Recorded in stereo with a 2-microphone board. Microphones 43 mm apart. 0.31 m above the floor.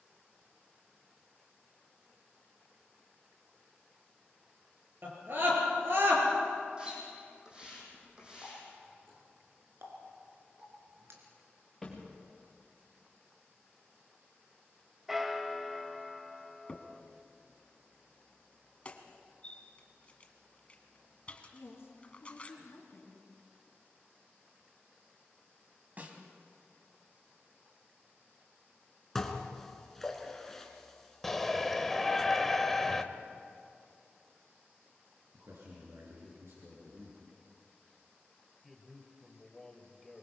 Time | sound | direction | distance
5.0 | a scream | 50° right (ahead or behind) | 6 m
6.8 | a splash | 25° right (ahead or behind) | 5.5 m
8.4 | a running tap | 60° right (ahead or behind) | 3.5 m
11.8 | a thud | 5° left (ahead or behind) | 5 m
15.1 | a bell | 5° right (ahead or behind) | 0.9 m
16.7 | a crack | 30° left (ahead or behind) | 1.5 m
21.5 | a woman speaking | 70° left (ahead or behind) | 4 m
26.0 | a snare drum | 40° right (ahead or behind) | 2.5 m
29.1 | dishes clattering | 5° left (ahead or behind) | 2 m
31.2 | a shout | 5° left (ahead or behind) | 1.0 m
35.3 | a man speaking | 70° right (ahead or behind) | 5 m
38.6 | a man speaking | centre (ahead or behind) | 1.5 m